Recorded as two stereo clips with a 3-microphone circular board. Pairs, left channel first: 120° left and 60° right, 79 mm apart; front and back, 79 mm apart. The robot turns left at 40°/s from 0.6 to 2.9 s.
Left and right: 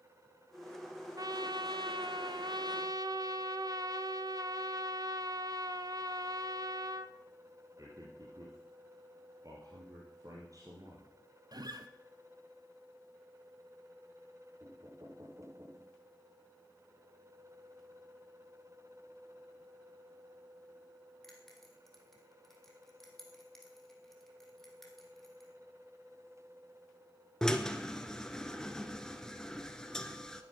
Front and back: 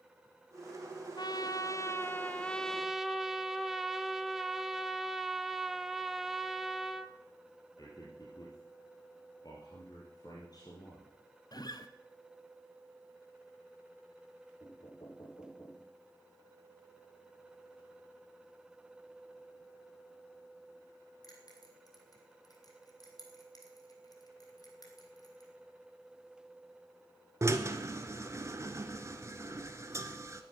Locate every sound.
1.2 s a trumpet: 25° right, 0.6 m; by 7.2 s 95° right, 0.6 m
7.8 s a man speaking: 25° right, 3.5 m
11.5 s a guitar: 30° right, 0.9 m
14.6 s knocking: 25° right, 4 m
21.2 s a bell: 35° left, 2.5 m
27.4 s a drill: 160° right, 1.0 m